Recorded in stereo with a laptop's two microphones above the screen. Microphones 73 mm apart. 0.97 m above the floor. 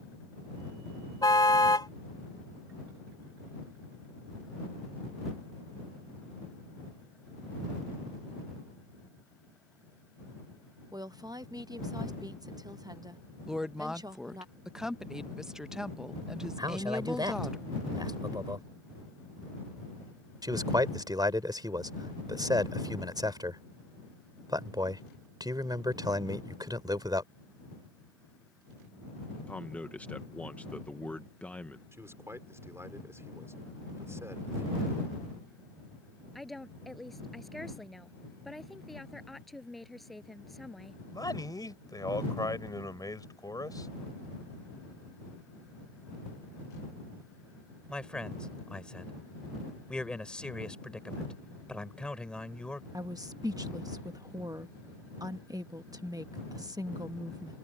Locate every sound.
1.2 s a car horn: 70° left (ahead or behind)
10.9 s a woman speaking: 65° right (ahead or behind)
13.4 s a woman speaking: 5° right (ahead or behind)
16.6 s a man speaking: 80° right
20.4 s a man speaking: 70° right (ahead or behind)
29.5 s a man speaking: 20° left (ahead or behind)
31.9 s a man speaking: 40° right (ahead or behind)
36.4 s a woman speaking: centre (ahead or behind)
41.1 s a man speaking: 65° left (ahead or behind)
47.9 s a man speaking: 15° left (ahead or behind)
52.9 s a woman speaking: 60° right (ahead or behind)